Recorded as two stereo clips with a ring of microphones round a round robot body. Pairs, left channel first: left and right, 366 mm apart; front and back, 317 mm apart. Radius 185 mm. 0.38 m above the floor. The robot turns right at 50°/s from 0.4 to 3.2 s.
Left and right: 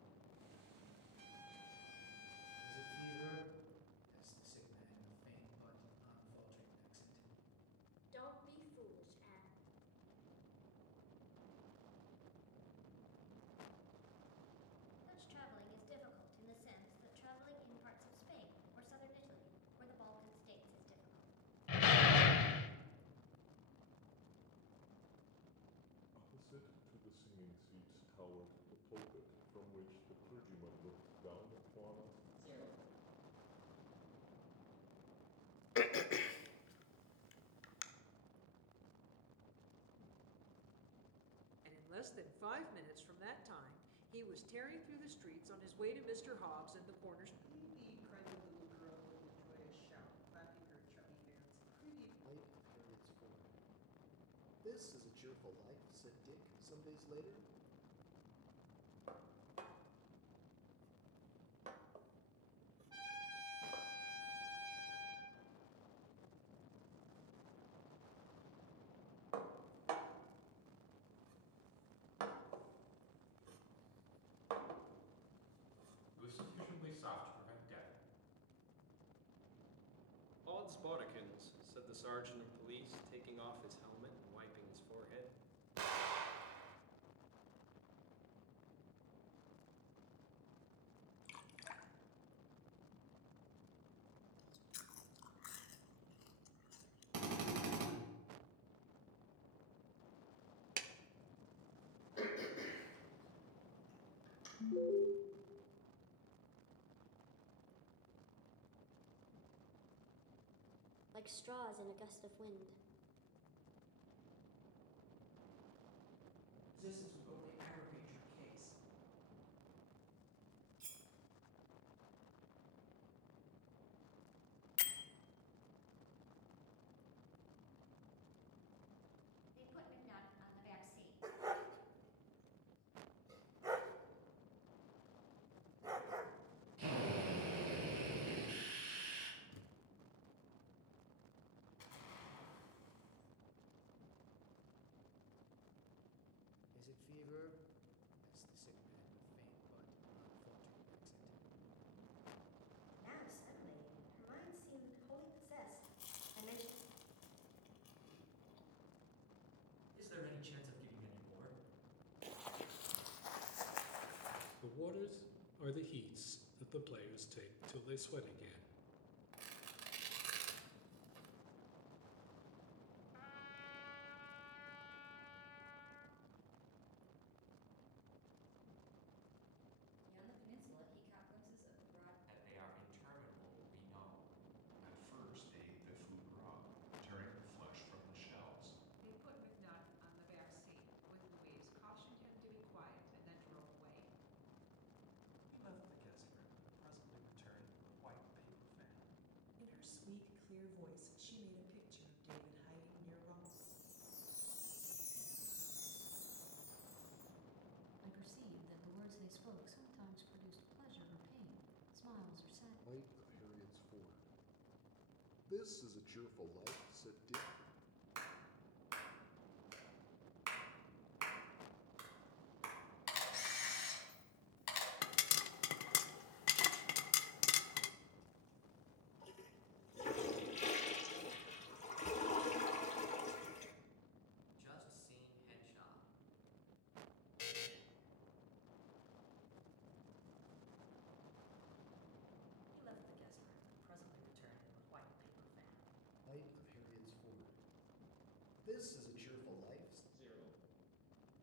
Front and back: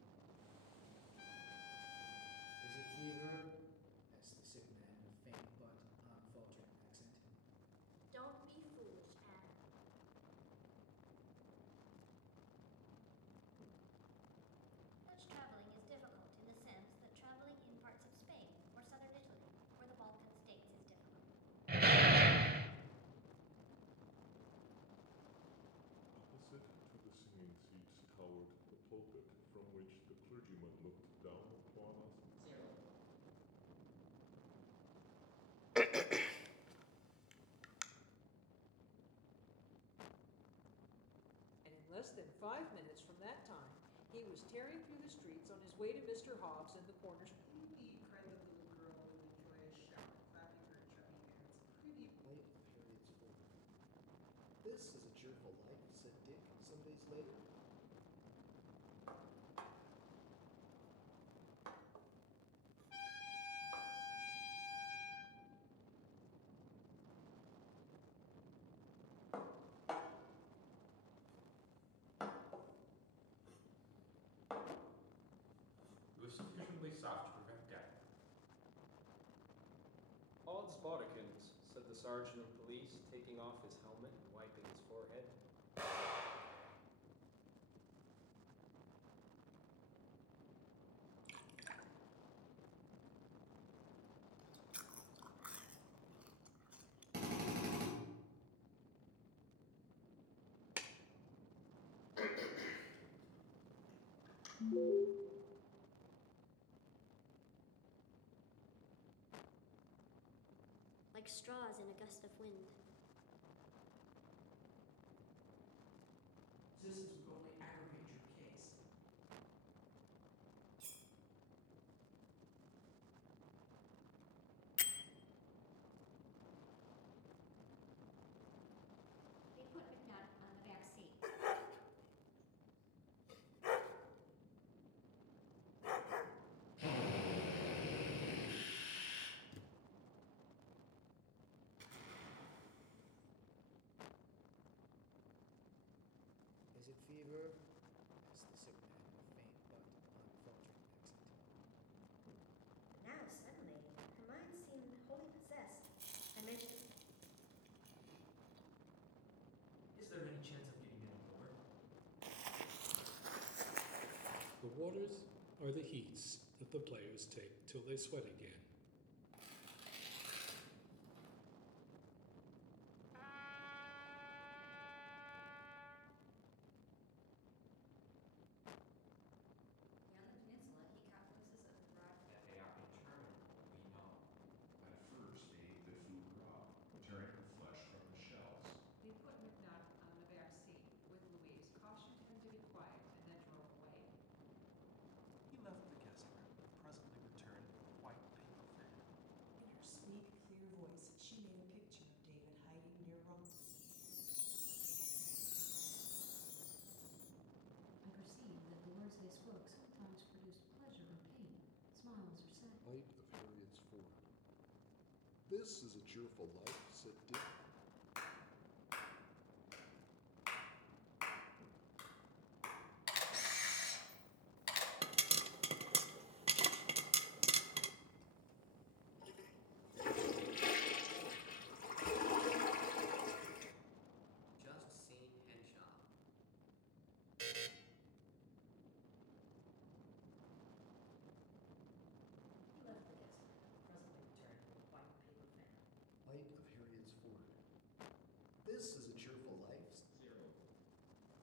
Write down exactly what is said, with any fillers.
Is it fever? Asked the sick man in a faint but unfaltering accent. Don't be foolish, Adam. Coach traveling is difficult in the sense that traveling in parts of Spain or southern Italy or the Balkan states is difficult. Opposite to the singing seats towered the pulpit from which the clergyman looked down upon us. Zero. And in less than five minutes from that time, he was tearing through the streets on his way to Mister Hobbs in the corners. Creepy, cried the little girl in a joyous shout, clapping her chubby hands. Creepy. Light of Harriet's forehead. This is a cheerful life, said Dick some days later. It was sufficiently soft to prevent death. Odds bodikins, said the sergeant of police, taking off his helmet and wiping his forehead. Like straws in a gust of wind. Resistance would only aggravate your case. They put McNutt on the back seat. Is it fever? Asked the sick man with faint but unfaltering accent. Now, suddenly, her mind seemed wholly possessed. I mentioned, is there any chance of getting any lower? The waters are the heats that the players take till they sweat again. Clear voice, she made a picture of David hiding near Rome. I perceived that the words they spoke sometimes produced pleasure or pain, smiles or sadness. Light of Harriet's forehead. This is a cheerful life, said Dick. Light of Harriet's forehead. This is a cheerful life. Zero.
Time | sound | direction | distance
1.2 | a trumpet | 20° right | 0.6 m
2.6 | a man speaking | 85° left | 5 m
8.1 | a woman speaking | 145° left | 1.6 m
15.1 | a woman speaking | 145° left | 1.9 m
21.7 | a door slam | 120° left | 1.1 m
26.1 | a man speaking | 15° left | 1.0 m
32.4 | a man speaking | 175° left | 5.5 m
35.8 | throat clearing | 95° left | 0.6 m
41.6 | a woman speaking | 60° right | 0.9 m
47.4 | a woman speaking | straight ahead | 5.5 m
52.2 | a man speaking | 150° right | 1.3 m
59.1 | dishes clattering | 160° right | 0.9 m
62.9 | a trumpet | 10° right | 4 m
69.3 | dishes clattering | 90° right | 1.4 m
76.2 | a man speaking | 130° left | 6 m
80.5 | a man speaking | 110° right | 1.2 m
85.8 | an explosion | 100° right | 1.2 m
91.2 | dripping | 120° left | 0.8 m
94.4 | chewing | 95° left | 0.9 m
97.1 | a drill | 120° right | 2.5 m
100.8 | a clap | 105° right | 0.7 m
102.2 | throat clearing | 20° left | 5.5 m
104.6 | an alarm | 35° left | 1.0 m
111.1 | a woman speaking | 20° right | 0.9 m
116.7 | a woman speaking | 35° right | 3.5 m
120.8 | cutlery clinking | 160° right | 2 m
124.8 | a bell | 55° left | 0.9 m
129.6 | a woman speaking | 75° left | 3.5 m
131.2 | a dog barking | 10° right | 0.8 m
136.8 | a drill | 35° right | 5 m
139.5 | a thud | 55° left | 1.1 m
141.8 | an explosion | 125° left | 1.8 m
146.7 | a man speaking | 125° left | 1.0 m
152.9 | a woman speaking | 55° left | 1.9 m
155.8 | chewing | 120° left | 1.1 m
160.0 | a man speaking | 60° right | 5 m
162.2 | running footsteps | 155° right | 0.5 m
164.6 | a man speaking | 130° left | 1.0 m
169.3 | tearing paper | 105° right | 1.2 m
173.1 | a trumpet | 95° left | 1.3 m
180.1 | a woman speaking | 20° right | 6.5 m
182.3 | a man speaking | 75° right | 3.5 m
184.8 | a man speaking | 115° right | 2.5 m
189.0 | a woman speaking | 45° right | 4 m
195.5 | a man speaking | 90° left | 3 m
199.6 | a woman speaking | 150° right | 2.5 m
203.4 | a chime | 10° left | 0.9 m
208.0 | a woman speaking | 130° right | 2 m
212.8 | a man speaking | 30° left | 0.9 m
216.7 | a clap | 40° right | 3 m
223.1 | a camera shutter | 55° left | 3 m
225.0 | a pop | 110° left | 0.6 m
228.0 | a toilet flushing | 35° left | 0.8 m
234.6 | a man speaking | 60° left | 3.5 m
237.4 | a buzzer | 130° left | 0.9 m
242.7 | a man speaking | 65° right | 1.8 m
246.3 | a man speaking | 25° left | 2 m
250.1 | a man speaking | straight ahead | 6 m